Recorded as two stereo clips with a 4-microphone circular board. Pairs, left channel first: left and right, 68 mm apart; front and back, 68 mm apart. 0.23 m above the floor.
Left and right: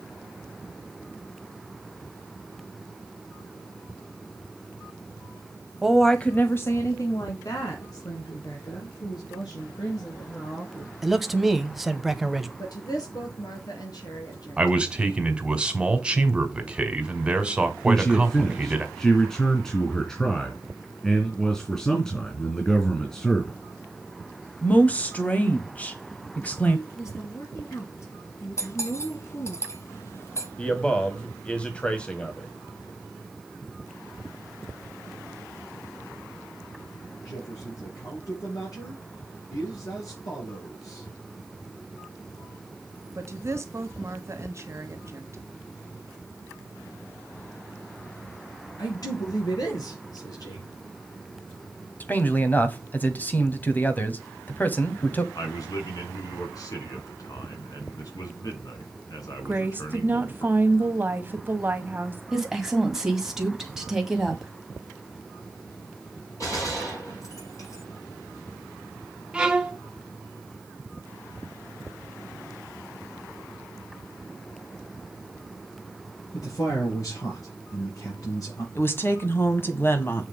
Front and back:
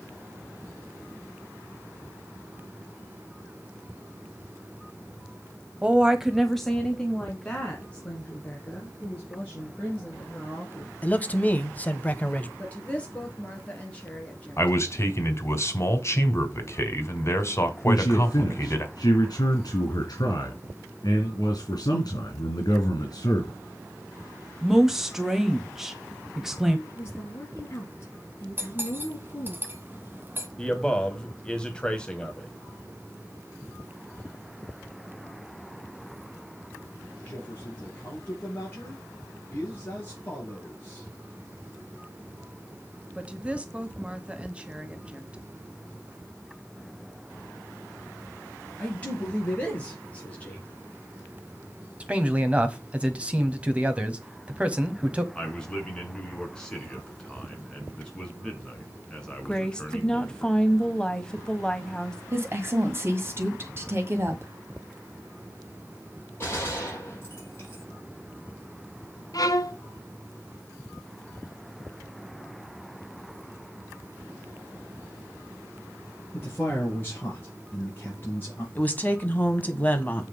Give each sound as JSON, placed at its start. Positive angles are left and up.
{"t": 5.8, "sound": "a woman speaking", "azimuth_deg": -155, "distance_m": 1.0}
{"t": 11.0, "sound": "a man speaking", "azimuth_deg": -5, "distance_m": 1.0}
{"t": 12.6, "sound": "a woman speaking", "azimuth_deg": 70, "distance_m": 4.0}
{"t": 14.6, "sound": "a man speaking", "azimuth_deg": -20, "distance_m": 1.9}
{"t": 17.9, "sound": "a man speaking", "azimuth_deg": 15, "distance_m": 3.0}
{"t": 24.6, "sound": "a woman speaking", "azimuth_deg": 105, "distance_m": 1.1}
{"t": 26.9, "sound": "a woman speaking", "azimuth_deg": 45, "distance_m": 3.5}
{"t": 28.6, "sound": "cutlery clinking", "azimuth_deg": 130, "distance_m": 1.4}
{"t": 30.6, "sound": "a man speaking", "azimuth_deg": 50, "distance_m": 1.5}
{"t": 37.2, "sound": "a man speaking", "azimuth_deg": 65, "distance_m": 5.5}
{"t": 43.1, "sound": "a woman speaking", "azimuth_deg": -115, "distance_m": 1.5}
{"t": 48.8, "sound": "a man speaking", "azimuth_deg": 70, "distance_m": 4.5}
{"t": 52.0, "sound": "a man speaking", "azimuth_deg": 125, "distance_m": 1.3}
{"t": 55.4, "sound": "a man speaking", "azimuth_deg": 75, "distance_m": 3.0}
{"t": 59.5, "sound": "a woman speaking", "azimuth_deg": -65, "distance_m": 1.4}
{"t": 62.3, "sound": "a woman speaking", "azimuth_deg": -170, "distance_m": 1.7}
{"t": 66.4, "sound": "a gunshot", "azimuth_deg": 50, "distance_m": 5.5}
{"t": 69.3, "sound": "a violin", "azimuth_deg": -15, "distance_m": 0.7}
{"t": 76.3, "sound": "a man speaking", "azimuth_deg": 60, "distance_m": 5.5}
{"t": 78.8, "sound": "a woman speaking", "azimuth_deg": 55, "distance_m": 1.6}